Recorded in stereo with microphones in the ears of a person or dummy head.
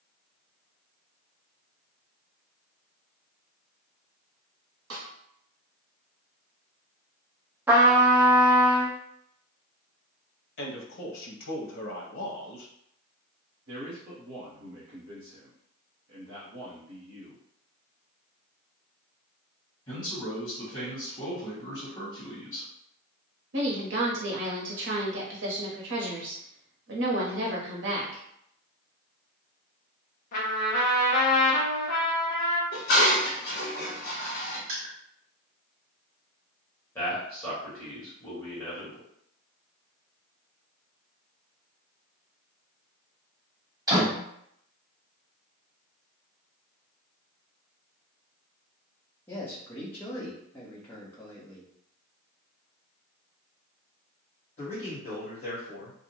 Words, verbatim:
And of course you told her I was. There is but one who may convince him, and that one be you. Hence arose the famous twelve labors of Hercules. Many had gone to the island to try and get possession of her treasures, but no one had ever come back. That, Socrates, will be inevitable. Yes, pretty chilly, I returned coldly. The rigging builder, therefore,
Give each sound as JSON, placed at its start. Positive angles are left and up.
{"t": 4.9, "sound": "a snare drum", "side_deg": -70, "distance_m": 1.0}
{"t": 7.7, "sound": "a trumpet", "side_deg": -10, "distance_m": 0.7}
{"t": 10.6, "sound": "a man speaking", "side_deg": 70, "distance_m": 0.8}
{"t": 13.7, "sound": "a man speaking", "side_deg": -70, "distance_m": 1.1}
{"t": 19.9, "sound": "a man speaking", "side_deg": 25, "distance_m": 1.7}
{"t": 23.5, "sound": "a woman speaking", "side_deg": -60, "distance_m": 0.9}
{"t": 30.3, "sound": "a trumpet", "side_deg": 45, "distance_m": 0.8}
{"t": 32.7, "sound": "dishes clattering", "side_deg": 60, "distance_m": 1.3}
{"t": 34.7, "sound": "crushing", "side_deg": -50, "distance_m": 0.9}
{"t": 37.0, "sound": "a man speaking", "side_deg": 10, "distance_m": 1.4}
{"t": 43.9, "sound": "a door slam", "side_deg": -25, "distance_m": 1.2}
{"t": 49.3, "sound": "a man speaking", "side_deg": 10, "distance_m": 0.8}
{"t": 54.6, "sound": "a man speaking", "side_deg": 35, "distance_m": 1.4}